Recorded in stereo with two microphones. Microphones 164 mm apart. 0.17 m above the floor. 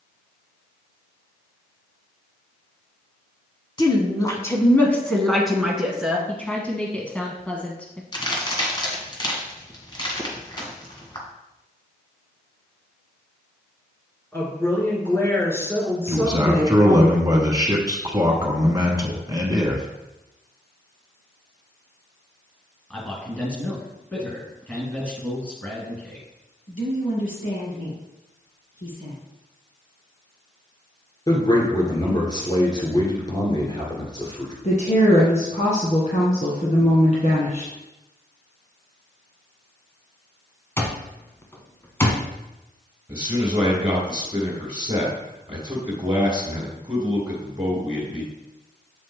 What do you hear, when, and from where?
3.8 s a woman speaking: 25° left (ahead or behind), 1.0 m; by 6.2 s 5° right (ahead or behind), 1.6 m
6.3 s a woman speaking: 10° left (ahead or behind), 1.1 m
8.1 s a crack: 30° left (ahead or behind), 1.6 m
14.3 s a woman speaking: 15° left (ahead or behind), 2.0 m
16.1 s a man speaking: 25° right (ahead or behind), 1.2 m
22.9 s a man speaking: 5° left (ahead or behind), 2.5 m
26.7 s a woman speaking: 55° left (ahead or behind), 2.5 m
31.3 s a man speaking: 25° left (ahead or behind), 2 m
34.6 s a woman speaking: 45° left (ahead or behind), 1.4 m
40.8 s an alarm clock: 15° left (ahead or behind), 1.0 m
43.1 s a man speaking: 25° right (ahead or behind), 1.8 m